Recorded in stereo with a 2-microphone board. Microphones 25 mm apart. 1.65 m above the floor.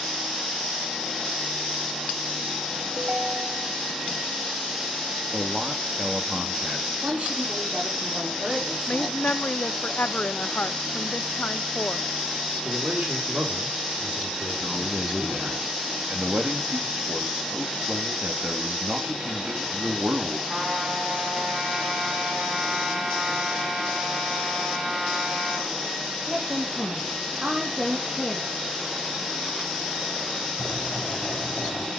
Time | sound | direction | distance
3.0 | a ringtone | 50° right (ahead or behind) | 1.7 m
5.3 | a man speaking | 45° right (ahead or behind) | 2.5 m
7.0 | a woman speaking | 55° right (ahead or behind) | 5 m
8.9 | a woman speaking | 70° left (ahead or behind) | 0.9 m
12.7 | a man speaking | 65° right (ahead or behind) | 4 m
14.6 | a man speaking | 65° right (ahead or behind) | 3 m
20.5 | a trumpet | 35° right (ahead or behind) | 6 m
26.3 | a woman speaking | 35° right (ahead or behind) | 2.5 m
30.6 | boiling | 50° left (ahead or behind) | 3.5 m